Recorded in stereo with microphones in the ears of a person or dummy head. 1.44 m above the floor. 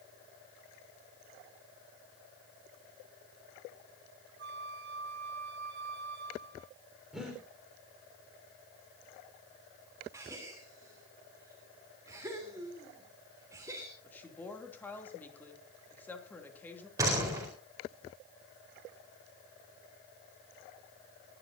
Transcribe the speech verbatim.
She bore her trials meekly, except for an occasional...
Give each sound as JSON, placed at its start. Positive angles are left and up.
{"t": 4.4, "sound": "a flute", "side_deg": -60, "distance_m": 1.6}
{"t": 7.1, "sound": "breathing", "side_deg": 0, "distance_m": 5.0}
{"t": 10.1, "sound": "a gasp", "side_deg": -15, "distance_m": 3.5}
{"t": 14.0, "sound": "a woman speaking", "side_deg": 10, "distance_m": 3.0}
{"t": 17.0, "sound": "a door slam", "side_deg": -20, "distance_m": 4.5}